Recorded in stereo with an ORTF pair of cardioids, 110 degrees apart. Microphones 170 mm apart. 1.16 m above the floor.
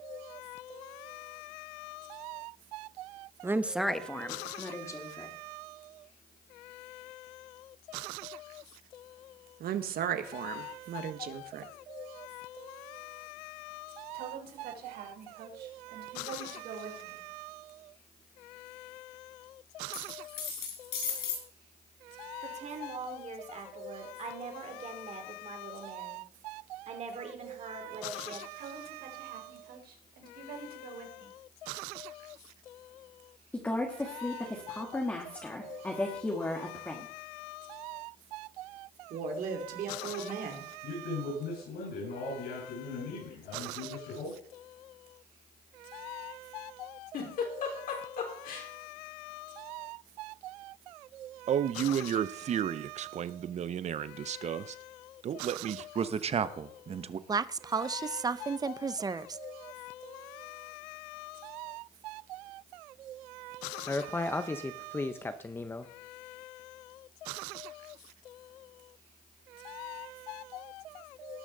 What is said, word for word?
I'm sorry for him, muttered Jennifer. I'm sorry for him, muttered Jennifer. Tell them to fetch a hackney coach, and he told me to go with me. For ten long years afterward, I never again met with my little Mary. I never even heard what it did. Tell them to fetch a hackney coach, and to be ready to go with me. He guards the sleep of his pauper master as if he were a prince. Ward lived to be an old man. You've been with Miss Linden all the afternoon and evening, haven't you, Mister Holt? Oh, you and your theory, exclaimed the millionaire in disgust. Don't let me... It was the chapel, into which... Wax polishes, softens, and preserves. I reply, obviously, please, Captain Nemo.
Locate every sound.
3.4 s a woman speaking: 15° right, 0.9 m; by 5.3 s 20° left, 2.5 m
9.6 s a woman speaking: 65° right, 1.5 m
14.1 s a woman speaking: 70° right, 5.5 m
19.9 s a dropped coin: 65° left, 9 m
22.4 s a woman speaking: 40° right, 3 m
28.6 s a woman speaking: 70° right, 4 m
33.5 s a woman speaking: 10° left, 1.9 m
39.1 s a woman speaking: 55° right, 2.5 m
40.8 s a man speaking: 70° left, 9 m
47.1 s a giggle: 60° left, 3.5 m
51.5 s a man speaking: 40° right, 0.5 m
56.0 s a man speaking: 35° right, 1.0 m
57.3 s a woman speaking: 20° right, 0.7 m
63.9 s a man speaking: 15° left, 0.7 m